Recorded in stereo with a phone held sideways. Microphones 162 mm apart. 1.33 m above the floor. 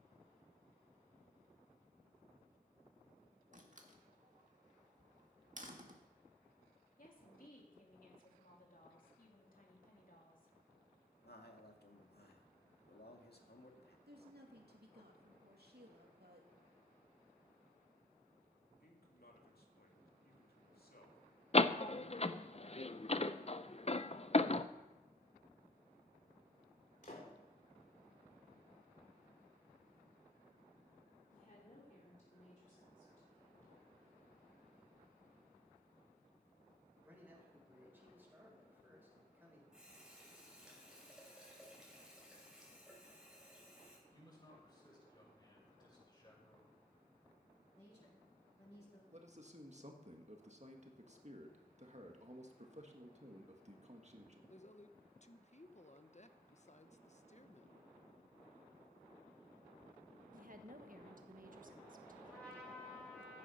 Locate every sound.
3.5 s a door slam: 50° right (ahead or behind), 1.8 m
7.0 s a woman speaking: 60° left (ahead or behind), 3 m
11.2 s a man speaking: 85° left, 2 m
14.1 s a woman speaking: 80° right, 2.5 m
18.8 s a man speaking: 70° left (ahead or behind), 2.5 m
21.5 s a door slam: 40° left (ahead or behind), 0.5 m
27.0 s a door slam: 50° left (ahead or behind), 3.5 m
31.3 s a woman speaking: 50° left (ahead or behind), 3.5 m
37.0 s a man speaking: 10° right (ahead or behind), 4.5 m
39.7 s a running tap: 5° right (ahead or behind), 4 m
44.1 s a man speaking: 30° left (ahead or behind), 7 m
47.8 s a woman speaking: 35° left (ahead or behind), 6 m
49.1 s a man speaking: 45° right (ahead or behind), 1.6 m
54.5 s a woman speaking: 45° left (ahead or behind), 1.0 m
60.3 s a woman speaking: 60° right (ahead or behind), 1.4 m
62.3 s a trumpet: 5° left (ahead or behind), 8.5 m